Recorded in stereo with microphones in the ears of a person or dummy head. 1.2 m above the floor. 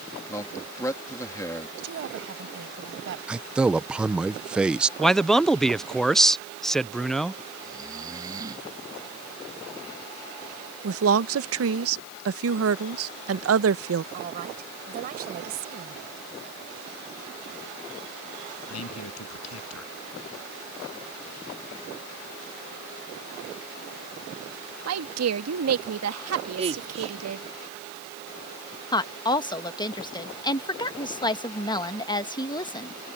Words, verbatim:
Not the breadth of a hair. I fell upon my face. Why, the bumblebee, of course, said Bruno. With logs of trees, a few hurdles, and other field... All right, then I shall make a scene. I am here to protect her. I dare you make me the happiest of Katydid. Hot also looked interested, and forgot his slice of melon as he listened.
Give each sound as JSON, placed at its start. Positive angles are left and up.
{"t": 0.3, "sound": "a man speaking", "side_deg": 15}
{"t": 1.8, "sound": "a woman speaking", "side_deg": -65}
{"t": 3.3, "sound": "a man speaking", "side_deg": -5}
{"t": 5.0, "sound": "a man speaking", "side_deg": 0}
{"t": 7.6, "sound": "snoring", "side_deg": -20}
{"t": 10.8, "sound": "a woman speaking", "side_deg": -75}
{"t": 14.1, "sound": "a woman speaking", "side_deg": -45}
{"t": 18.7, "sound": "a man speaking", "side_deg": 85}
{"t": 24.9, "sound": "a woman speaking", "side_deg": -85}
{"t": 26.6, "sound": "a woman speaking", "side_deg": -35}
{"t": 28.9, "sound": "a woman speaking", "side_deg": 20}